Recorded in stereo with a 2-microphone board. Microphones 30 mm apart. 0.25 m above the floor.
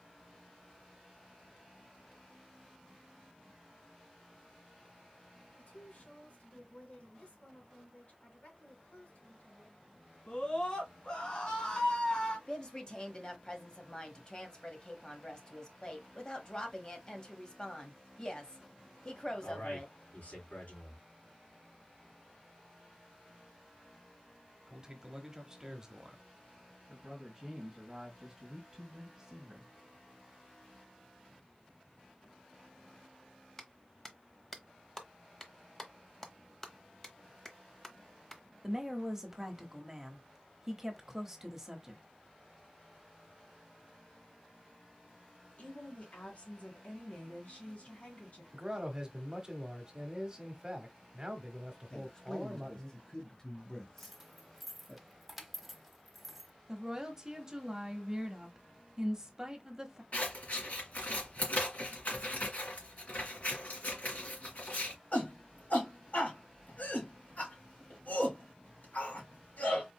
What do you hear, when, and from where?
5.6 s a woman speaking: 65° left (ahead or behind), 3 m
10.3 s a scream: 30° left (ahead or behind), 1.9 m
12.5 s a woman speaking: 25° left (ahead or behind), 1.1 m
19.4 s a man speaking: 65° left (ahead or behind), 3 m
24.7 s a man speaking: 20° right (ahead or behind), 1.0 m
26.9 s a man speaking: 20° right (ahead or behind), 1.7 m
33.6 s a clap: 15° left (ahead or behind), 0.8 m
38.6 s a woman speaking: 15° right (ahead or behind), 1.0 m
45.6 s a woman speaking: 55° left (ahead or behind), 2.5 m
48.5 s a man speaking: 25° right (ahead or behind), 1.1 m
51.9 s a man speaking: 20° left (ahead or behind), 1.0 m
54.0 s keys jangling: 5° right (ahead or behind), 0.8 m
56.7 s a woman speaking: 20° right (ahead or behind), 1.0 m
60.1 s scissors: 65° left (ahead or behind), 2 m
65.1 s a shout: 70° left (ahead or behind), 3 m